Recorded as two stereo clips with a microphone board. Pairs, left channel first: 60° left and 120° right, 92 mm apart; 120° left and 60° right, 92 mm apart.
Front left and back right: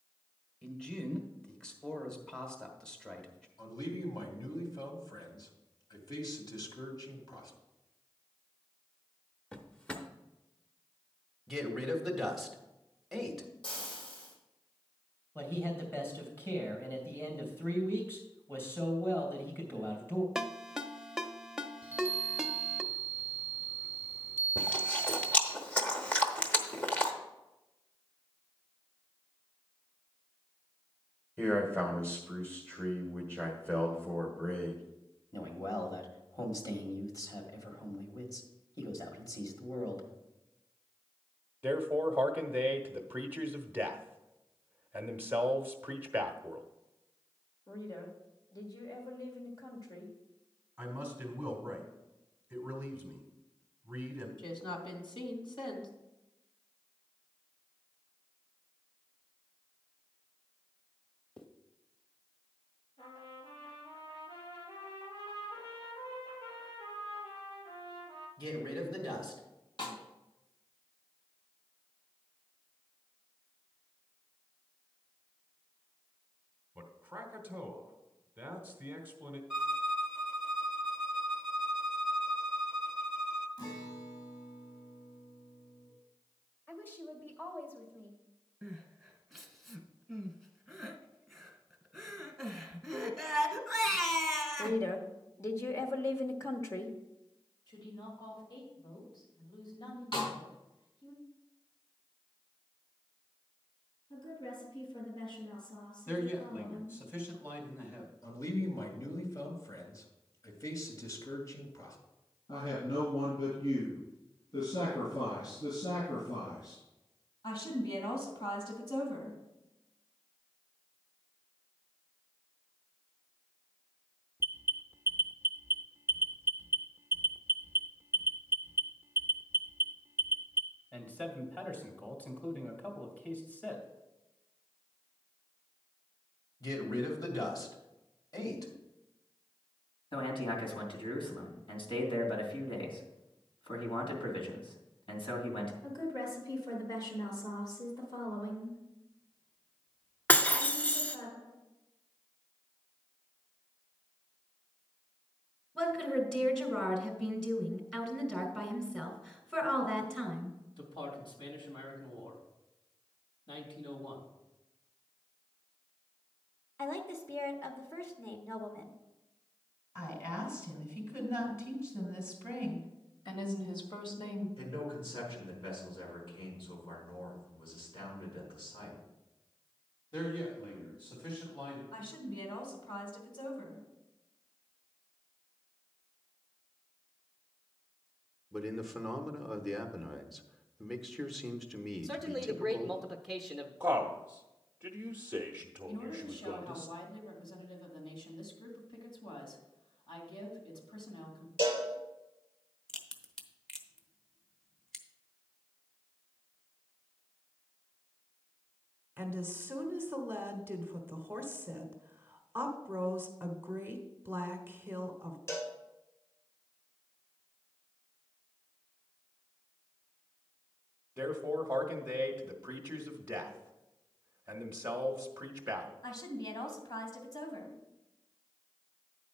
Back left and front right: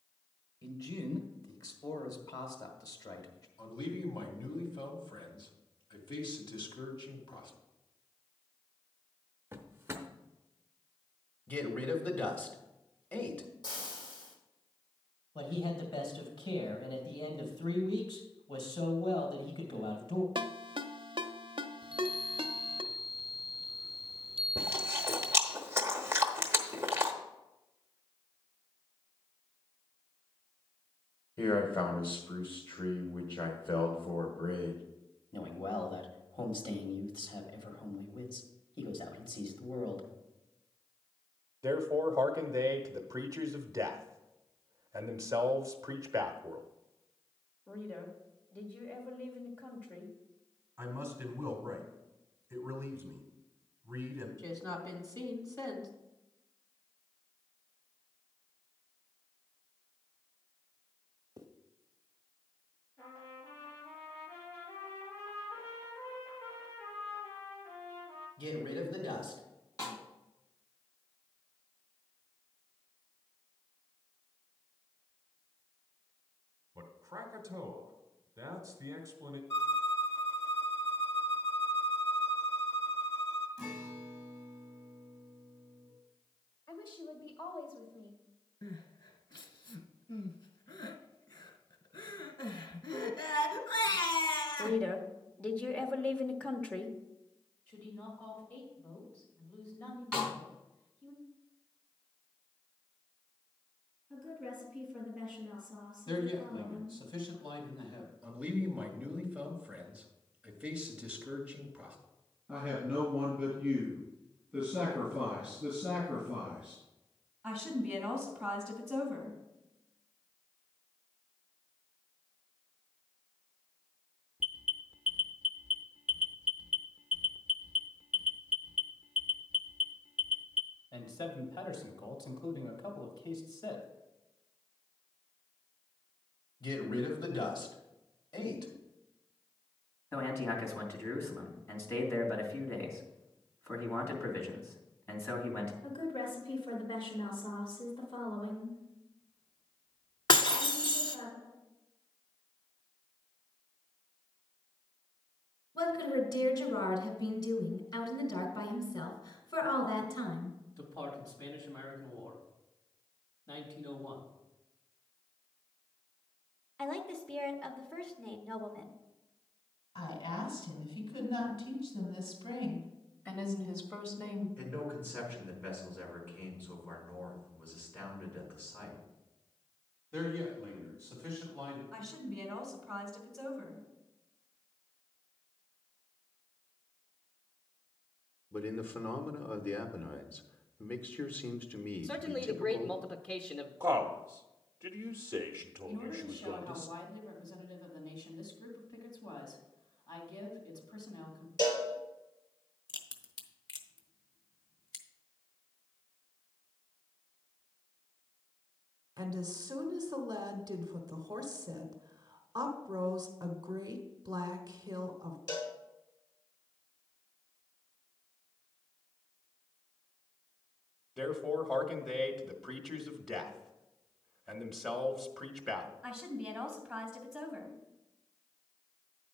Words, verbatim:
In June, the explorers passed up the strait of... On leaving my newly found friends, I faced a discouraging prospect. Get rid of the dust. Eight. But he had the best of care, and at the end of three weeks was so well that he could go outdoors. Here I found a spruce tree which I felled for a braid. Knowing well that homestaying youths have ever homely wits, he goes out and sees the world. Therefore hearken they to the preachers of death, and themselves preach backworld. Reader, did you ever live in the country? I must and will write. It relieves me. Read and... Which has not been seen since. Get rid of the dust. But Krakatoa, that's the explanation. I wish you would be always with me. Reader, did you ever live in the country? Should he knock off eight boats and lose none? A good recipe for the bechamel sauce. There yet lingered sufficient light in the heaven. On leaving my newly found friends, I faced a discouraging prospect. I have no one but you. The sacrifice, the sacrifice. I shouldn't be at all surprised if it's over. And seven Patterson colts, including a couple of cased set. Get rid of the dust. Eight. So Antiochus went to Jerusalem, and stayed there but a few days, for he wanted provisions, and so he went... A good recipe for the bechamel sauce is the following. What could her dear Gerard have been doing out in the dark by himself for all that time? Took part in the Spanish-American War, nineteen oh one. I like the spirit of the first-named nobleman. I asked him if he could not teach them this spring, and isn't his first name... Had no conception that vessels ever came so far north, and was astounded at the sight. There yet lingered sufficient light... I shouldn't be at all surprised if it's over. But in the phenomena of the Apennines, the mixture seems to me certainly to be the great multiplication of... Collins, did you say she told you she was going to... In order to show how widely representative of the nation this group of pickets was, I give its personnel... And as soon as the lad did what the horse said, up rose a great black hill of... Therefore hearken they to the preachers of death, and themselves preach battle. I shouldn't be at all surprised if it's over.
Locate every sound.
0.6 s a man speaking: 140° left, 1.4 m
3.6 s a man speaking: 95° left, 2.0 m
9.5 s a drawer: 10° right, 0.8 m
11.5 s a man speaking: 150° left, 1.4 m
13.6 s frying: 75° left, 4.5 m
15.3 s a man speaking: 120° left, 2.5 m
20.4 s a ringtone: 35° right, 0.5 m
21.8 s a chime: 60° right, 0.7 m
24.6 s chewing: 5° right, 0.9 m
31.4 s a man speaking: 120° left, 1.6 m
35.3 s a man speaking: 100° left, 1.7 m
41.6 s a man speaking: 65° right, 1.0 m
47.7 s a woman speaking: 60° left, 1.7 m
50.8 s a man speaking: 70° right, 1.6 m
54.4 s a woman speaking: 65° left, 2 m
61.4 s a zipper: 15° right, 0.9 m
63.0 s a trumpet: 55° left, 4 m
68.4 s a man speaking: 100° left, 3.5 m
69.8 s a snare drum: 70° left, 2 m
76.8 s a man speaking: 65° right, 1.3 m
79.5 s a violin: 160° left, 0.9 m
83.6 s a guitar: 30° left, 3 m
86.7 s a woman speaking: 125° left, 2 m
88.6 s crying: 150° left, 1.0 m
94.6 s a woman speaking: 55° left, 1.0 m
97.7 s a woman speaking: 50° left, 2 m
100.1 s a snare drum: 40° left, 4.5 m
104.1 s a woman speaking: 30° left, 4.5 m
106.1 s a man speaking: 115° left, 2.5 m
108.2 s a man speaking: 20° left, 2.5 m
112.5 s a man speaking: 25° left, 3 m
117.4 s a woman speaking: 35° left, 3 m
124.4 s an alarm: 125° right, 0.5 m
130.9 s a man speaking: 130° left, 2 m
136.6 s a man speaking: 95° left, 2.5 m
140.1 s a man speaking: 60° left, 2.5 m
145.8 s a woman speaking: 95° left, 3 m
150.3 s breaking glass: 130° left, 0.6 m
155.8 s a woman speaking: 140° left, 2 m
160.8 s a man speaking: 70° left, 3 m
166.8 s a woman speaking: 55° left, 1.1 m
169.9 s a woman speaking: 115° left, 3 m
173.2 s a woman speaking: 50° left, 2 m
174.6 s a man speaking: 50° left, 4.5 m
180.1 s a man speaking: 50° left, 2.5 m
181.9 s a woman speaking: 35° left, 1.9 m
188.5 s a man speaking: 150° left, 0.7 m
192.0 s a man speaking: 150° left, 0.7 m
193.8 s a man speaking: 60° right, 0.9 m
195.9 s a woman speaking: 80° left, 2.5 m
201.6 s a cowbell: 75° left, 5 m
202.9 s a crack: 140° left, 1.0 m
209.2 s a woman speaking: 65° right, 1.1 m
215.5 s a cowbell: 110° left, 1.4 m
221.2 s a man speaking: 155° right, 0.9 m
226.0 s a woman speaking: 30° left, 2.5 m